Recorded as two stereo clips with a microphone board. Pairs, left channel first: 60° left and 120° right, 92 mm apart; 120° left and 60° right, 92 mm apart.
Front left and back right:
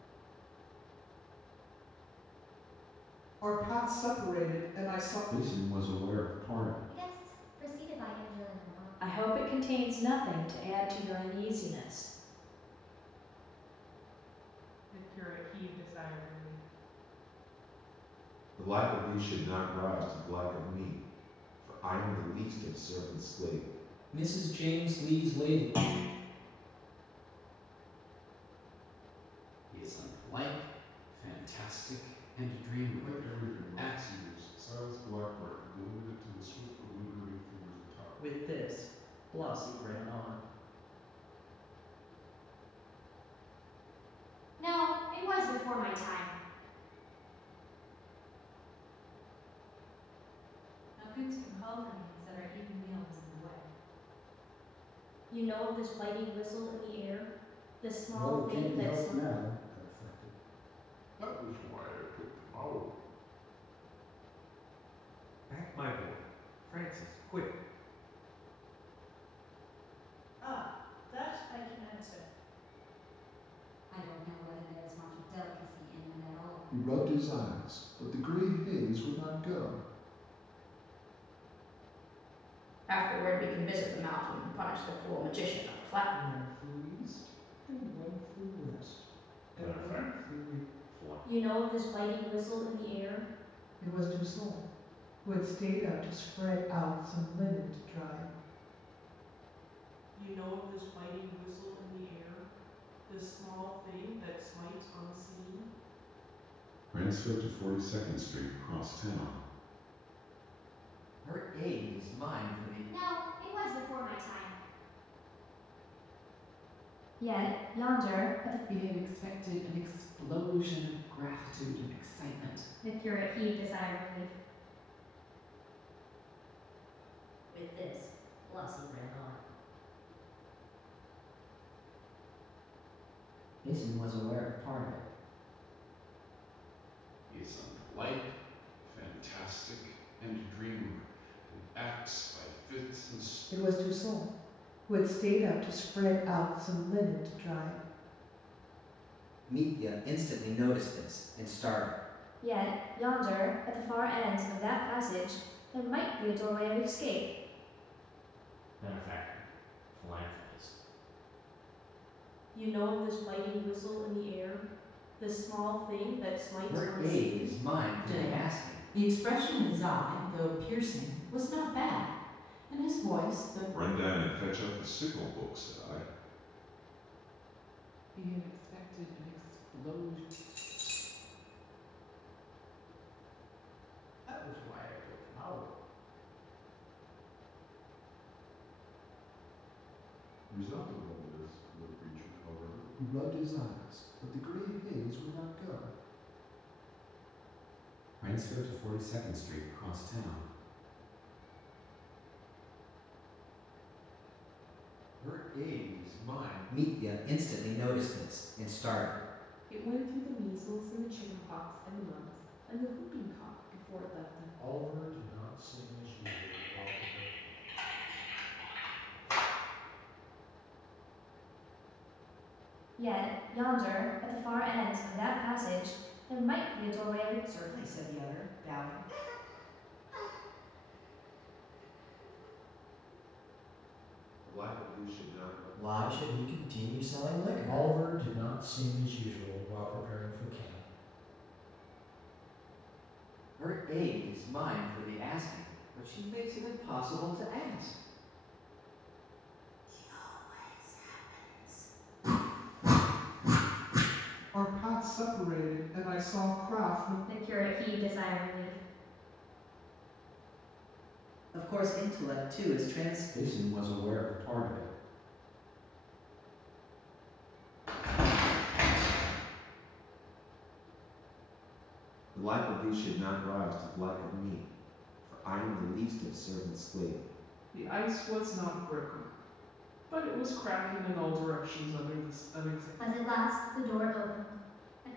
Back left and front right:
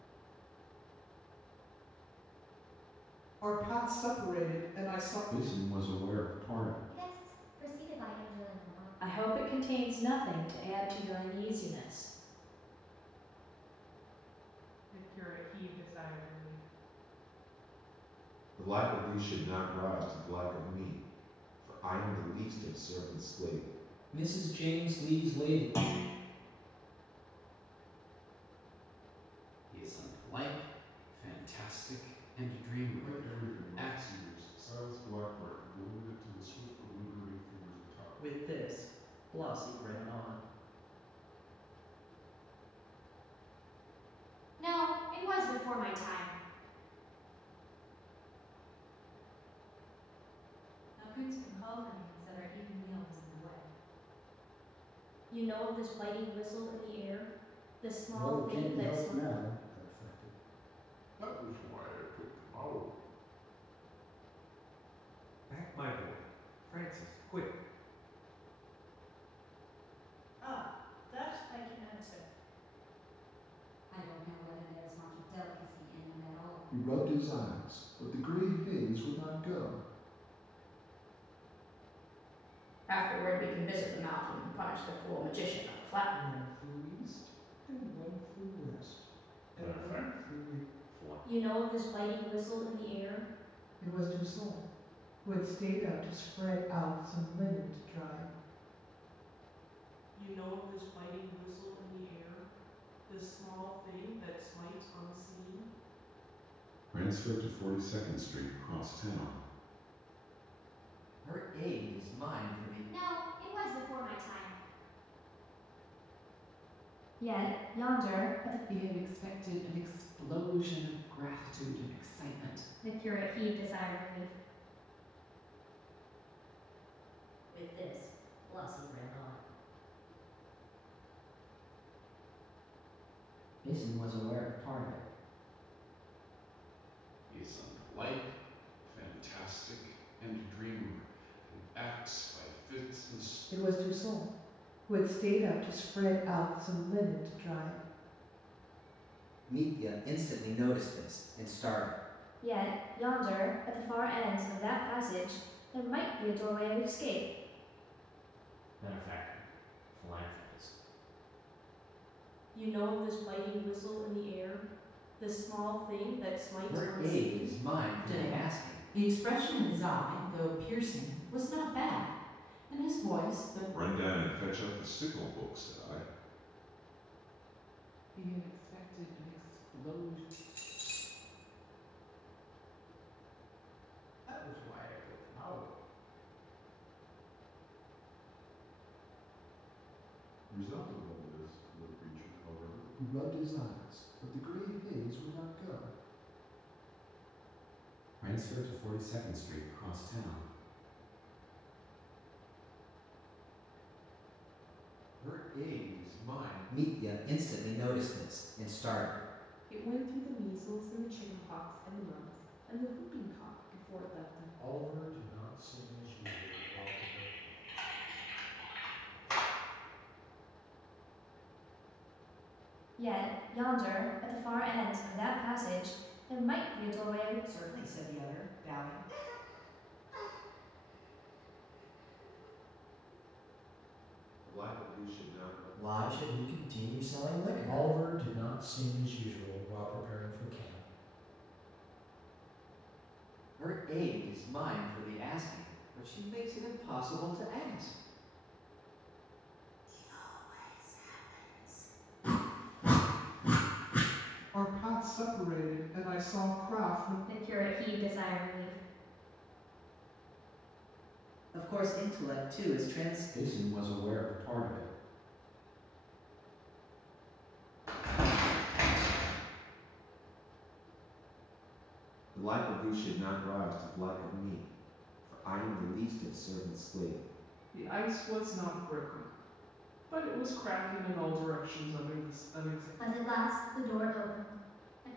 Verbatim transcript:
Our paths separated, and I saw. Jason was aware of part of it. Next, preceded by Angela Noel. I hope it contains nothing to add to your uneasiness. The curate heaved a sigh of relief. The like of thee should not rise to the like of me, for I am the least of servants' slave. Missus James Lee's lady. He is unlike, fantastic, and a dream weaver. Like everything in Life series, Silas Blackburn delivered it to the swift deliberative fingers of Tyler. With this, Flossie ran on. No, it was before my time. How Goose can call for me and said our evening meal was underway. You know of this biting whistle in the air? This small well, thing that's help now, that affected. That was why I put them out. Back my boy. Francis, quick. Ah, that I can answer. I don't know whether there is much of delicacy in them at all. He rubbed his eyes, but the gray haze would not go. Afterward, we can visit the mountain and punish the cruel magician of the flat. One for east and one for west. Perfect. You know of this biting whistle in the air? It was Toussaint, who had stayed up to spread out some linen to dry. You know of this biting whistle in the air? This small thing that smites unseen? Transfer to forty-second Street, across town. Her aid is mine for the... No, it was before my time. Yet, yonder, at the... We had expected an explosion of gratitude and excitement. The curate heaved a sigh of relief. With this, Flossie ran on. Jason was aware of part of it. He is unlike, fantastic, and a dreamer, and acts by fits and... It was Toussaint, who had stayed up to spread out some linen to dry. Mithya instantly noticed this and started. Yet, yonder, at the far end of that passage, there might be a doorway of escape. Benefactor, philanthropist. You know of this biting whistle in the air? This small thing that smites Her unseen? Her aid is mine for the asking. The expression of his eye, though piercing, was not bad. And his voice, though... Run down and fetch up the signal book, said I. He had expected an explosion. That was why I put them out. The result of all this, little creature, however... He rubbed his eyes, but the gray haze would not go. Transfer to forty-second Street, across town. Her aid is mine. Mithya instantly noticed this and started. It went through the measles and the chickenpox and the mumps and the whooping cough before it left them. Oliver did not sing as usual while preparing. Yet, yonder, at the far end of that passage, there might be a doorway of... Certainly, said the other, bowing. The like of thee should not... Why should he continue selling liquor? Oliver did not sing as usual while preparing for camp. Her aid is mine for the asking, but she makes it impossible to ask. It always happens. Our paths separated, and I saw Kraft when... The curate heaved a sigh of relief. Of course, intellect, too, is trans... Jason was aware of part of it. The like of thee should not rise to the like of me, for I am the least of servants' slave. The ice was not broken, but it was cracking in all directions under this unexamined... But at last the door opened.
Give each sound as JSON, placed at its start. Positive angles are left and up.
{"t": 3.4, "sound": "a woman speaking", "azimuth_deg": 65, "distance_m": 1.4}
{"t": 5.3, "sound": "a man speaking", "azimuth_deg": -140, "distance_m": 1.7}
{"t": 6.9, "sound": "a woman speaking", "azimuth_deg": -45, "distance_m": 1.7}
{"t": 9.0, "sound": "a woman speaking", "azimuth_deg": 150, "distance_m": 1.2}
{"t": 14.9, "sound": "a woman speaking", "azimuth_deg": -35, "distance_m": 1.0}
{"t": 18.6, "sound": "a man speaking", "azimuth_deg": -75, "distance_m": 1.8}
{"t": 24.1, "sound": "a man speaking", "azimuth_deg": 145, "distance_m": 1.6}
{"t": 25.8, "sound": "a clunk", "azimuth_deg": 175, "distance_m": 0.8}
{"t": 29.7, "sound": "a man speaking", "azimuth_deg": 75, "distance_m": 1.1}
{"t": 33.0, "sound": "a man speaking", "azimuth_deg": 135, "distance_m": 1.8}
{"t": 38.2, "sound": "a woman speaking", "azimuth_deg": 0, "distance_m": 1.1}
{"t": 44.6, "sound": "a woman speaking", "azimuth_deg": 40, "distance_m": 1.5}
{"t": 51.0, "sound": "a woman speaking", "azimuth_deg": 145, "distance_m": 1.4}
{"t": 55.3, "sound": "a woman speaking", "azimuth_deg": 5, "distance_m": 1.0}
{"t": 58.1, "sound": "a man speaking", "azimuth_deg": 85, "distance_m": 1.0}
{"t": 61.2, "sound": "a man speaking", "azimuth_deg": -60, "distance_m": 1.0}
{"t": 65.5, "sound": "a man speaking", "azimuth_deg": 125, "distance_m": 1.2}
{"t": 70.4, "sound": "a woman speaking", "azimuth_deg": 50, "distance_m": 1.1}
{"t": 73.9, "sound": "a woman speaking", "azimuth_deg": 145, "distance_m": 1.9}
{"t": 76.7, "sound": "a man speaking", "azimuth_deg": 135, "distance_m": 0.9}
{"t": 82.9, "sound": "a woman speaking", "azimuth_deg": 165, "distance_m": 1.4}
{"t": 86.1, "sound": "a woman speaking", "azimuth_deg": 135, "distance_m": 1.5}
{"t": 89.6, "sound": "a man speaking", "azimuth_deg": -85, "distance_m": 2.0}
{"t": 91.2, "sound": "a woman speaking", "azimuth_deg": -165, "distance_m": 1.3}
{"t": 93.8, "sound": "a woman speaking", "azimuth_deg": -10, "distance_m": 1.4}
{"t": 100.2, "sound": "a woman speaking", "azimuth_deg": 180, "distance_m": 1.3}
{"t": 106.9, "sound": "a man speaking", "azimuth_deg": -100, "distance_m": 2.0}
{"t": 111.2, "sound": "a man speaking", "azimuth_deg": 0, "distance_m": 1.4}
{"t": 112.9, "sound": "a woman speaking", "azimuth_deg": -145, "distance_m": 1.1}
{"t": 117.2, "sound": "a woman speaking", "azimuth_deg": 85, "distance_m": 1.5}
{"t": 118.7, "sound": "a woman speaking", "azimuth_deg": 60, "distance_m": 1.0}
{"t": 122.8, "sound": "a woman speaking", "azimuth_deg": 95, "distance_m": 1.4}
{"t": 127.5, "sound": "a woman speaking", "azimuth_deg": 140, "distance_m": 1.6}
{"t": 133.6, "sound": "a man speaking", "azimuth_deg": -160, "distance_m": 1.4}
{"t": 137.3, "sound": "a man speaking", "azimuth_deg": -110, "distance_m": 1.2}
{"t": 143.5, "sound": "a woman speaking", "azimuth_deg": -20, "distance_m": 1.0}
{"t": 149.5, "sound": "a man speaking", "azimuth_deg": -90, "distance_m": 1.4}
{"t": 152.4, "sound": "a woman speaking", "azimuth_deg": 165, "distance_m": 1.2}
{"t": 158.8, "sound": "a man speaking", "azimuth_deg": -60, "distance_m": 1.5}
{"t": 162.6, "sound": "a woman speaking", "azimuth_deg": 5, "distance_m": 0.9}
{"t": 166.7, "sound": "a man speaking", "azimuth_deg": -105, "distance_m": 1.8}
{"t": 168.1, "sound": "a woman speaking", "azimuth_deg": 45, "distance_m": 1.5}
{"t": 173.7, "sound": "a man speaking", "azimuth_deg": -90, "distance_m": 1.8}
{"t": 178.2, "sound": "a woman speaking", "azimuth_deg": 150, "distance_m": 1.1}
{"t": 180.3, "sound": "keys jangling", "azimuth_deg": 85, "distance_m": 0.7}
{"t": 184.3, "sound": "a man speaking", "azimuth_deg": 140, "distance_m": 1.5}
{"t": 190.5, "sound": "a man speaking", "azimuth_deg": 0, "distance_m": 1.3}
{"t": 193.0, "sound": "a man speaking", "azimuth_deg": 125, "distance_m": 1.6}
{"t": 198.2, "sound": "a man speaking", "azimuth_deg": -95, "distance_m": 1.7}
{"t": 205.2, "sound": "a man speaking", "azimuth_deg": -100, "distance_m": 1.7}
{"t": 206.7, "sound": "a man speaking", "azimuth_deg": -70, "distance_m": 2.0}
{"t": 209.7, "sound": "a woman speaking", "azimuth_deg": -170, "distance_m": 1.1}
{"t": 214.6, "sound": "a man speaking", "azimuth_deg": -70, "distance_m": 1.7}
{"t": 216.2, "sound": "typing on a keyboard", "azimuth_deg": 40, "distance_m": 1.3}
{"t": 223.0, "sound": "a woman speaking", "azimuth_deg": -140, "distance_m": 0.9}
{"t": 227.4, "sound": "a man speaking", "azimuth_deg": -115, "distance_m": 1.9}
{"t": 229.1, "sound": "a gasp", "azimuth_deg": 155, "distance_m": 1.3}
{"t": 234.4, "sound": "a man speaking", "azimuth_deg": -90, "distance_m": 1.8}
{"t": 235.8, "sound": "a man speaking", "azimuth_deg": -60, "distance_m": 1.8}
{"t": 237.7, "sound": "a man speaking", "azimuth_deg": 45, "distance_m": 1.5}
{"t": 243.6, "sound": "a man speaking", "azimuth_deg": -145, "distance_m": 1.2}
{"t": 249.9, "sound": "whispering", "azimuth_deg": 105, "distance_m": 1.1}
{"t": 252.2, "sound": "a whoosh", "azimuth_deg": -165, "distance_m": 0.6}
{"t": 254.5, "sound": "a woman speaking", "azimuth_deg": 120, "distance_m": 1.7}
{"t": 257.3, "sound": "a woman speaking", "azimuth_deg": -80, "distance_m": 2.0}
{"t": 261.5, "sound": "a man speaking", "azimuth_deg": -95, "distance_m": 1.9}
{"t": 263.3, "sound": "a man speaking", "azimuth_deg": -110, "distance_m": 1.0}
{"t": 267.9, "sound": "crumpling", "azimuth_deg": -80, "distance_m": 0.8}
{"t": 272.4, "sound": "a man speaking", "azimuth_deg": 155, "distance_m": 1.4}
{"t": 277.7, "sound": "a woman speaking", "azimuth_deg": -115, "distance_m": 1.9}
{"t": 283.0, "sound": "a woman speaking", "azimuth_deg": 135, "distance_m": 1.5}